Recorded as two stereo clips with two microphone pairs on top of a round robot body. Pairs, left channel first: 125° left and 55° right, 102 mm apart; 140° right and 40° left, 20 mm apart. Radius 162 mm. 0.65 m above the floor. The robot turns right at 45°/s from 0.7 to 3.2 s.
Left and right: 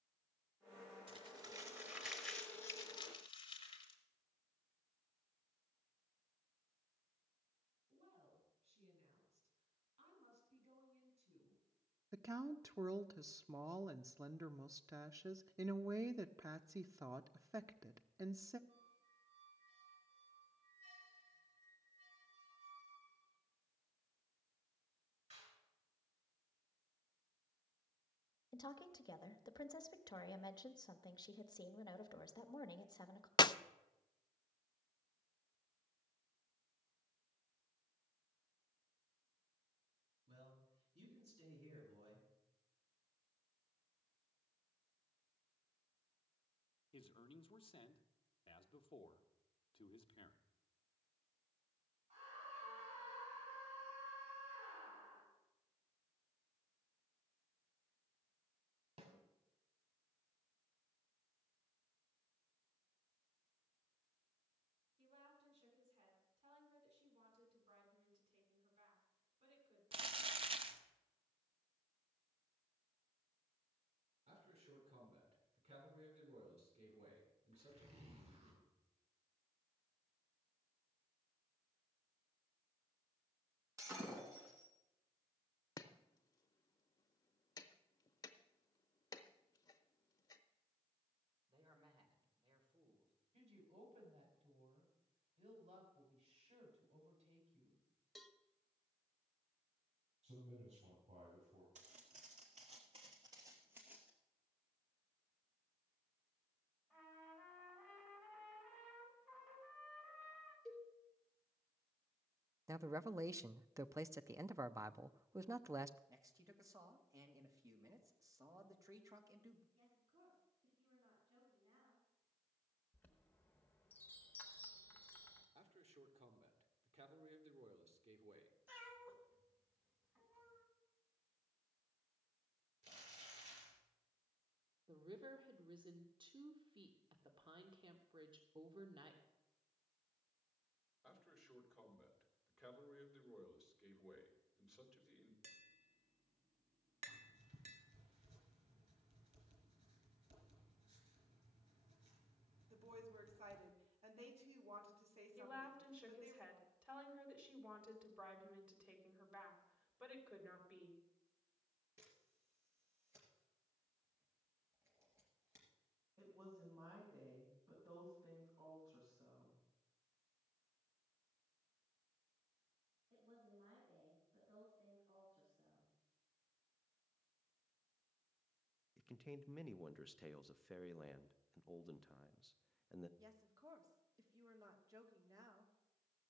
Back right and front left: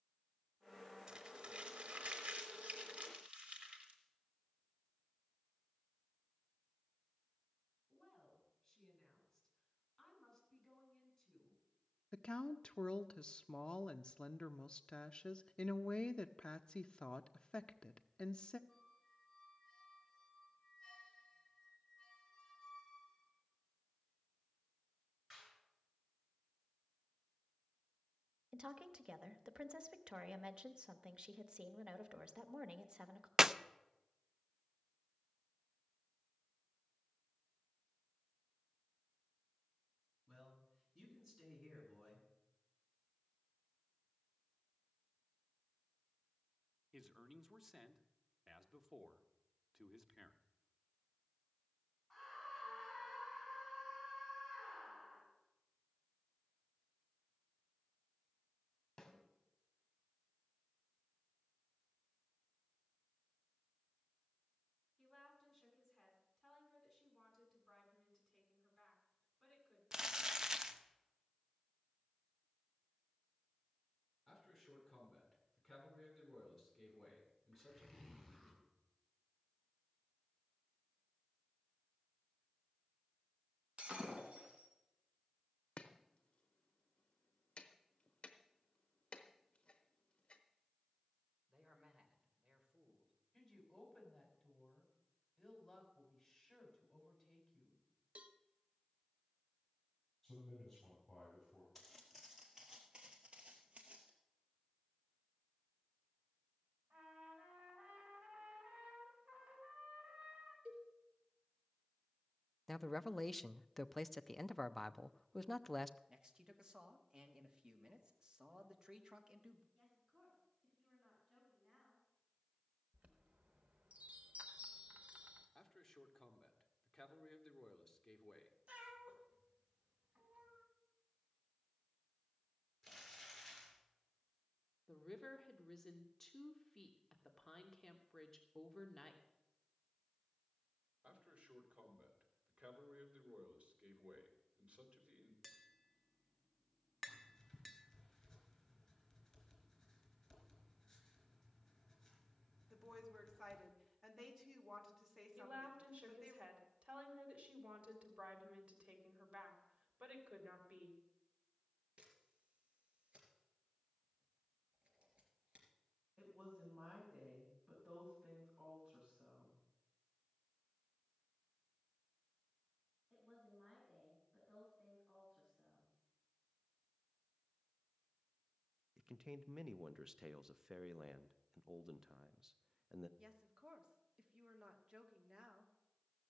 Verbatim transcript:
Well, she announced, I must be going in too. The Count twirled his small and slender mustaches in a way that Patsy thought affected and said, In talking together, the Princess Victoria mentioned something she had seen when out of doors that morning at seven o'clock. He laughed and shook his head, telling her that she wanted to bribe him into taking her back, but it couldn't be done. Should you open that door, ill luck will be sure to overtake you. Some minutes went by before Now, the revelation, though placed at the end of our Bible, was not the last. Next, he took a saw and, in a few minutes, sawed the tree trunk into. Yes, of course, if you are not joking now. The river had risen two feet at the Pine Camp Bridge overnight. After a short combat, the cavalry of the Royalists gave way, and such of the. In- The boys were excited, and they too wanted to say something. He laughed and shook his head, telling her that she wanted to bribe him into taking her back, but it could not be. It was in my day, but those things alter so. It was in my day, but those things alter so. It contained many wondrous tales of fairyland and olden times, and the. Yes, of course, if you are not joking now.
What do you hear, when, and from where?
1.1 s crumpling: 20° right, 1.2 m; by 4.0 s 75° left, 1.2 m
7.9 s a woman speaking: 65° right, 6 m
12.1 s a woman speaking: 105° right, 0.7 m
18.7 s a squeak: 75° right, 3 m
25.3 s a clap: 35° right, 9 m
28.5 s a woman speaking: 75° left, 1.2 m
33.4 s a clap: 90° left, 0.5 m
40.3 s a man speaking: 35° right, 9.5 m
46.9 s a man speaking: 110° left, 1.0 m
52.1 s a scream: 55° right, 9 m
59.0 s a snare drum: 75° right, 2.5 m
65.0 s a woman speaking: 45° right, 7 m
69.9 s crumpling: 20° right, 1.1 m
74.3 s a man speaking: 45° right, 8.5 m
77.5 s a zipper: 55° right, 9.5 m
83.8 s breaking glass: 5° left, 4 m
85.8 s chopping: straight behind, 0.5 m
91.5 s a man speaking: 10° right, 3.5 m
93.3 s a woman speaking: 55° right, 5.5 m
98.2 s a cowbell: 35° left, 1.1 m
100.2 s a man speaking: 60° right, 5 m
101.8 s footsteps: 55° right, 1.1 m; by 104.1 s 25° left, 1.1 m
106.9 s a trumpet: 25° left, 5 m
110.7 s a cowbell: 35° left, 4.5 m
112.7 s a man speaking: 50° right, 0.7 m
116.1 s a man speaking: straight ahead, 2 m
119.7 s a woman speaking: 30° right, 7.5 m
122.9 s a chime: 50° left, 0.9 m
125.5 s a man speaking: 60° right, 1.7 m
128.7 s a cat meowing: 15° left, 3 m
132.8 s crumpling: 50° right, 6 m
134.9 s a woman speaking: 65° right, 1.4 m
141.0 s a man speaking: 30° left, 3 m
145.4 s tapping: 45° right, 1.8 m
147.1 s writing: 65° right, 4 m
152.7 s a woman speaking: 40° right, 3 m
155.4 s a woman speaking: 20° left, 3 m
162.0 s a camera shutter: 10° left, 3 m
166.2 s a woman speaking: 15° right, 4.5 m
173.1 s a woman speaking: 35° right, 6.5 m
179.0 s a man speaking: 40° left, 0.8 m
183.2 s a woman speaking: straight ahead, 2 m